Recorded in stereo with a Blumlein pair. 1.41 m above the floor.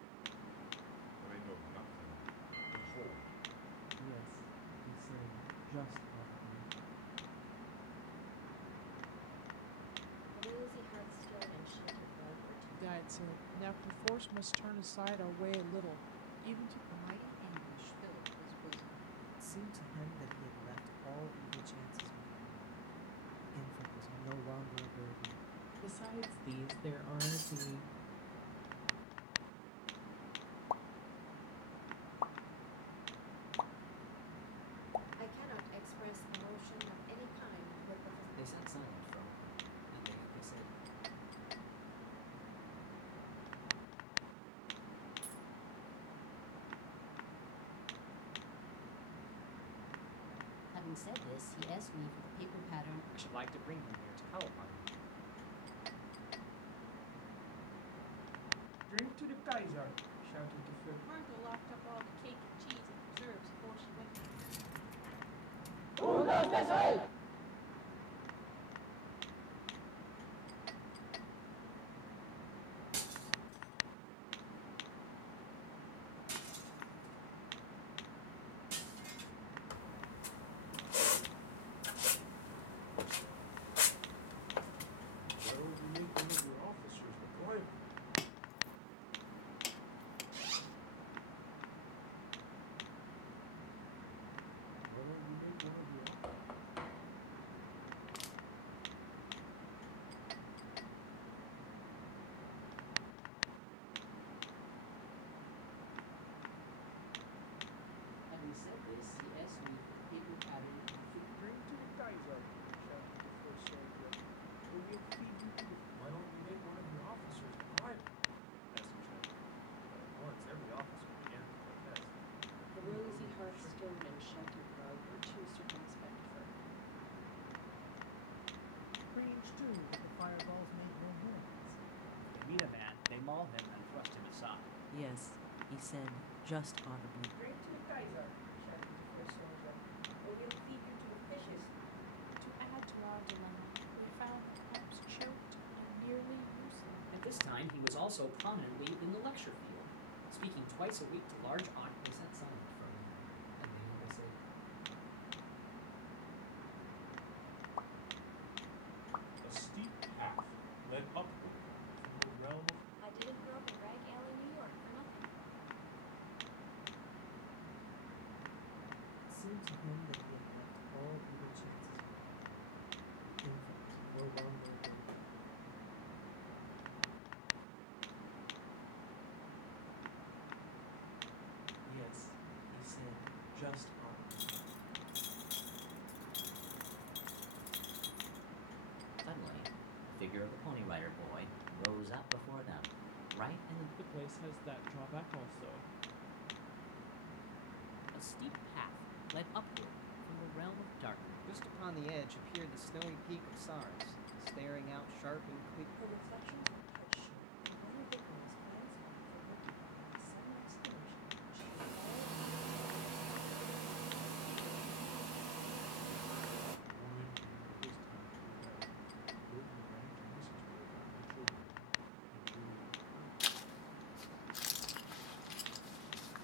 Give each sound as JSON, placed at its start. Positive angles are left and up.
{"t": 1.2, "sound": "a man speaking", "azimuth_deg": -30, "distance_m": 4.0}
{"t": 2.5, "sound": "a bell", "azimuth_deg": -70, "distance_m": 2.0}
{"t": 4.0, "sound": "a woman speaking", "azimuth_deg": -50, "distance_m": 1.2}
{"t": 10.3, "sound": "a woman speaking", "azimuth_deg": -65, "distance_m": 5.0}
{"t": 12.7, "sound": "a woman speaking", "azimuth_deg": -55, "distance_m": 0.5}
{"t": 16.9, "sound": "a woman speaking", "azimuth_deg": -55, "distance_m": 2.5}
{"t": 19.4, "sound": "a man speaking", "azimuth_deg": -25, "distance_m": 1.1}
{"t": 25.8, "sound": "a woman speaking", "azimuth_deg": 0, "distance_m": 3.5}
{"t": 27.2, "sound": "breaking glass", "azimuth_deg": -60, "distance_m": 4.5}
{"t": 30.7, "sound": "a pop", "azimuth_deg": 50, "distance_m": 0.7}
{"t": 35.2, "sound": "a woman speaking", "azimuth_deg": -65, "distance_m": 4.5}
{"t": 38.4, "sound": "a man speaking", "azimuth_deg": -60, "distance_m": 2.5}
{"t": 45.2, "sound": "keys jangling", "azimuth_deg": -30, "distance_m": 1.4}
{"t": 50.7, "sound": "a woman speaking", "azimuth_deg": 40, "distance_m": 1.4}
{"t": 53.1, "sound": "a man speaking", "azimuth_deg": -10, "distance_m": 2.0}
{"t": 58.9, "sound": "a woman speaking", "azimuth_deg": -35, "distance_m": 4.0}
{"t": 61.1, "sound": "a woman speaking", "azimuth_deg": -30, "distance_m": 3.0}
{"t": 64.2, "sound": "keys jangling", "azimuth_deg": 15, "distance_m": 1.0}
{"t": 66.0, "sound": "a shout", "azimuth_deg": -5, "distance_m": 0.8}
{"t": 72.9, "sound": "breaking glass", "azimuth_deg": -55, "distance_m": 3.5}
{"t": 79.7, "sound": "a squeak", "azimuth_deg": 55, "distance_m": 1.1}
{"t": 85.4, "sound": "a man speaking", "azimuth_deg": -70, "distance_m": 3.0}
{"t": 88.2, "sound": "chopping", "azimuth_deg": 25, "distance_m": 1.1}
{"t": 90.3, "sound": "a zipper", "azimuth_deg": -60, "distance_m": 1.1}
{"t": 94.9, "sound": "a man speaking", "azimuth_deg": -65, "distance_m": 0.9}
{"t": 96.2, "sound": "knocking", "azimuth_deg": 15, "distance_m": 2.0}
{"t": 98.1, "sound": "crushing", "azimuth_deg": 15, "distance_m": 0.6}
{"t": 108.3, "sound": "a woman speaking", "azimuth_deg": -60, "distance_m": 4.5}
{"t": 111.4, "sound": "a woman speaking", "azimuth_deg": 50, "distance_m": 0.8}
{"t": 116.0, "sound": "a man speaking", "azimuth_deg": -15, "distance_m": 4.0}
{"t": 122.8, "sound": "a woman speaking", "azimuth_deg": -20, "distance_m": 3.5}
{"t": 129.2, "sound": "a man speaking", "azimuth_deg": 65, "distance_m": 0.7}
{"t": 132.2, "sound": "a man speaking", "azimuth_deg": -55, "distance_m": 1.5}
{"t": 134.9, "sound": "a woman speaking", "azimuth_deg": 10, "distance_m": 1.2}
{"t": 137.4, "sound": "a woman speaking", "azimuth_deg": -65, "distance_m": 5.0}
{"t": 142.4, "sound": "a woman speaking", "azimuth_deg": -65, "distance_m": 0.9}
{"t": 147.1, "sound": "a man speaking", "azimuth_deg": -65, "distance_m": 4.0}
{"t": 152.0, "sound": "a man speaking", "azimuth_deg": -65, "distance_m": 5.0}
{"t": 157.8, "sound": "a pop", "azimuth_deg": 55, "distance_m": 0.7}
{"t": 159.4, "sound": "a man speaking", "azimuth_deg": -70, "distance_m": 4.5}
{"t": 163.0, "sound": "a woman speaking", "azimuth_deg": -55, "distance_m": 4.0}
{"t": 169.3, "sound": "a man speaking", "azimuth_deg": 55, "distance_m": 1.1}
{"t": 175.1, "sound": "a thud", "azimuth_deg": -60, "distance_m": 3.0}
{"t": 181.9, "sound": "a woman speaking", "azimuth_deg": -65, "distance_m": 4.5}
{"t": 184.3, "sound": "a clink", "azimuth_deg": 40, "distance_m": 0.9}
{"t": 189.2, "sound": "a man speaking", "azimuth_deg": -50, "distance_m": 2.5}
{"t": 194.0, "sound": "a woman speaking", "azimuth_deg": -5, "distance_m": 0.9}
{"t": 198.1, "sound": "a man speaking", "azimuth_deg": 50, "distance_m": 0.6}
{"t": 201.5, "sound": "a man speaking", "azimuth_deg": -30, "distance_m": 1.1}
{"t": 205.9, "sound": "a woman speaking", "azimuth_deg": -60, "distance_m": 3.5}
{"t": 211.6, "sound": "a hair dryer", "azimuth_deg": -40, "distance_m": 2.5}
{"t": 216.9, "sound": "a man speaking", "azimuth_deg": -40, "distance_m": 3.0}
{"t": 223.4, "sound": "a zipper", "azimuth_deg": 30, "distance_m": 1.2}